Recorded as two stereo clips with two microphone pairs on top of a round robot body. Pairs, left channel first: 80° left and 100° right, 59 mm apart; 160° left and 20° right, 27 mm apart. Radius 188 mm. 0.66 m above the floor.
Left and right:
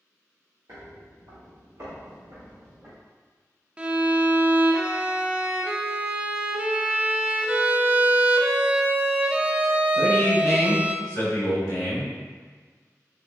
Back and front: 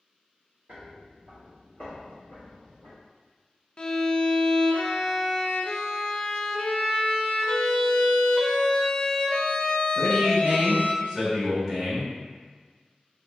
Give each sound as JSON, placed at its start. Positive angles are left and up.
{"t": 0.7, "sound": "footsteps", "azimuth_deg": -50, "distance_m": 0.8}
{"t": 3.8, "sound": "a violin", "azimuth_deg": -155, "distance_m": 0.6}
{"t": 9.9, "sound": "a man speaking", "azimuth_deg": 75, "distance_m": 1.5}